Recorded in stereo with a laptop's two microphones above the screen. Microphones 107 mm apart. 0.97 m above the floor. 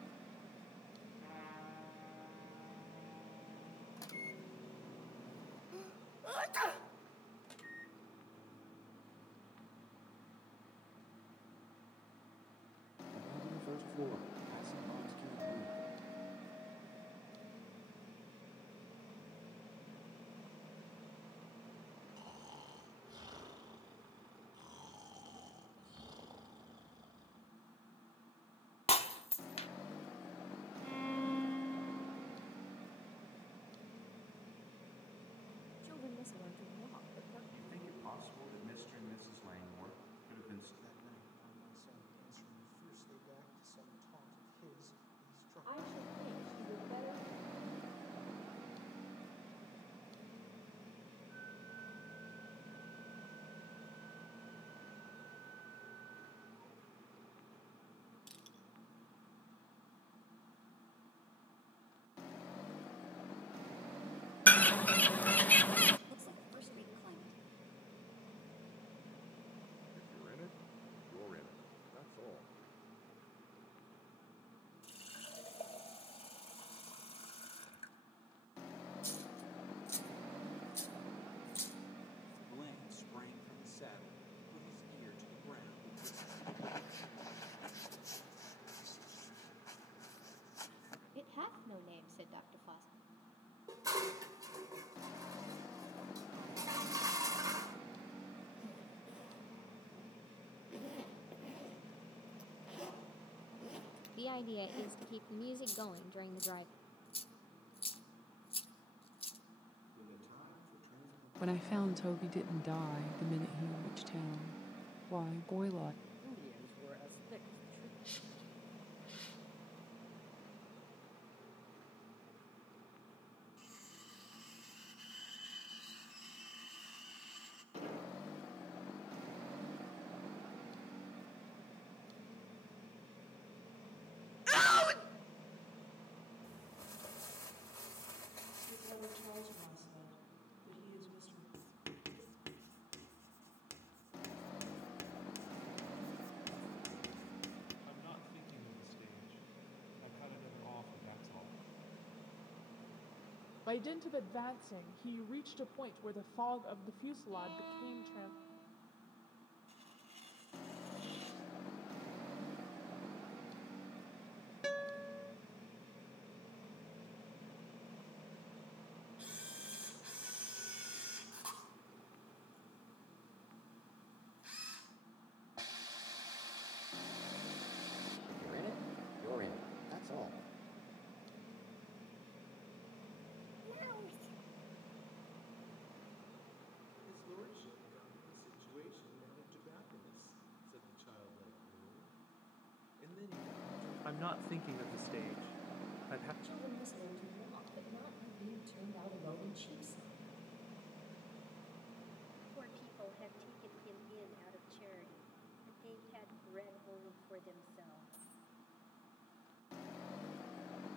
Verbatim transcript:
First floor, passing Montague Room. Children must learn to walk, but not. Do you think it possible that Mister and Missus Langmore could have been that night? Fiercely back to some taunt of his. I should think she was better. Looks like First Street claimed. If you're in it, you're in it. That's all. Sprang from the saddle, put his ear to the ground. It hath no name, said Doctor Fawcett. The idea is to keep the music going during the drive. When I found Toby didn't die the minute he reached town, why, Boylott. Indians were as thick as the tree. By dint of advancing, he reached a point where the fog of the fusillade became trans- You're in it, you're in it. That's all. I'm not thinking of the stage. I've had children must learn to walk, but not by being turned out alone in Cheapside. Poor people have taken him in out of charity, but they had bread only for themselves.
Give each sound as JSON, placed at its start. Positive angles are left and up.
{"t": 1.2, "sound": "a trumpet", "side_deg": -15, "distance_m": 6.0}
{"t": 4.0, "sound": "a microwave", "side_deg": 35, "distance_m": 0.7}
{"t": 5.7, "sound": "a sneeze", "side_deg": -15, "distance_m": 1.1}
{"t": 7.4, "sound": "a microwave", "side_deg": 10, "distance_m": 1.4}
{"t": 13.1, "sound": "a man speaking", "side_deg": -45, "distance_m": 2.5}
{"t": 15.4, "sound": "a bell", "side_deg": -25, "distance_m": 0.8}
{"t": 22.2, "sound": "snoring", "side_deg": -40, "distance_m": 3.5}
{"t": 28.9, "sound": "breaking glass", "side_deg": 65, "distance_m": 1.3}
{"t": 30.8, "sound": "a violin", "side_deg": 15, "distance_m": 0.6}
{"t": 35.8, "sound": "a woman speaking", "side_deg": 20, "distance_m": 1.2}
{"t": 37.5, "sound": "a man speaking", "side_deg": -20, "distance_m": 5.5}
{"t": 40.8, "sound": "a man speaking", "side_deg": -30, "distance_m": 4.5}
{"t": 45.6, "sound": "a woman speaking", "side_deg": -75, "distance_m": 3.5}
{"t": 51.3, "sound": "a flute", "side_deg": -5, "distance_m": 4.0}
{"t": 58.3, "sound": "crushing", "side_deg": 5, "distance_m": 4.5}
{"t": 64.5, "sound": "a bird", "side_deg": 15, "distance_m": 0.5}
{"t": 66.1, "sound": "a woman speaking", "side_deg": -65, "distance_m": 3.5}
{"t": 70.0, "sound": "a man speaking", "side_deg": 20, "distance_m": 0.8}
{"t": 74.8, "sound": "a running tap", "side_deg": 65, "distance_m": 2.0}
{"t": 79.0, "sound": "a dropped coin", "side_deg": 25, "distance_m": 1.5}
{"t": 82.5, "sound": "a man speaking", "side_deg": 30, "distance_m": 3.0}
{"t": 86.0, "sound": "a squeak", "side_deg": 30, "distance_m": 2.5}
{"t": 91.2, "sound": "a woman speaking", "side_deg": -70, "distance_m": 1.7}
{"t": 93.7, "sound": "dishes clattering", "side_deg": -30, "distance_m": 2.5}
{"t": 98.6, "sound": "a zipper", "side_deg": -10, "distance_m": 5.0}
{"t": 104.2, "sound": "a woman speaking", "side_deg": 45, "distance_m": 0.5}
{"t": 105.7, "sound": "a dropped coin", "side_deg": 60, "distance_m": 0.9}
{"t": 110.0, "sound": "a man speaking", "side_deg": -85, "distance_m": 9.5}
{"t": 111.4, "sound": "a woman speaking", "side_deg": 0, "distance_m": 0.5}
{"t": 116.0, "sound": "a man speaking", "side_deg": -15, "distance_m": 0.8}
{"t": 118.0, "sound": "a whoosh", "side_deg": 10, "distance_m": 4.0}
{"t": 123.6, "sound": "cutlery clinking", "side_deg": 0, "distance_m": 5.0}
{"t": 127.7, "sound": "an explosion", "side_deg": -85, "distance_m": 8.0}
{"t": 134.5, "sound": "a scream", "side_deg": 5, "distance_m": 0.7}
{"t": 136.4, "sound": "crumpling", "side_deg": 30, "distance_m": 2.5}
{"t": 138.7, "sound": "a woman speaking", "side_deg": -70, "distance_m": 6.5}
{"t": 141.5, "sound": "writing", "side_deg": -25, "distance_m": 0.9}
{"t": 147.9, "sound": "a man speaking", "side_deg": 80, "distance_m": 2.5}
{"t": 153.7, "sound": "a woman speaking", "side_deg": 40, "distance_m": 0.5}
{"t": 157.3, "sound": "a violin", "side_deg": -60, "distance_m": 2.0}
{"t": 159.7, "sound": "tearing paper", "side_deg": -85, "distance_m": 7.0}
{"t": 164.6, "sound": "a guitar", "side_deg": -5, "distance_m": 1.0}
{"t": 169.2, "sound": "a camera shutter", "side_deg": -10, "distance_m": 6.5}
{"t": 175.6, "sound": "a hiss", "side_deg": -35, "distance_m": 2.5}
{"t": 178.3, "sound": "a man speaking", "side_deg": -40, "distance_m": 2.5}
{"t": 183.6, "sound": "a child speaking", "side_deg": -75, "distance_m": 0.7}
{"t": 187.1, "sound": "a man speaking", "side_deg": -15, "distance_m": 4.0}
{"t": 194.1, "sound": "a man speaking", "side_deg": -20, "distance_m": 0.7}
{"t": 196.4, "sound": "a woman speaking", "side_deg": -60, "distance_m": 6.0}
{"t": 202.6, "sound": "a woman speaking", "side_deg": -10, "distance_m": 1.6}
{"t": 208.1, "sound": "a dropped coin", "side_deg": -75, "distance_m": 6.0}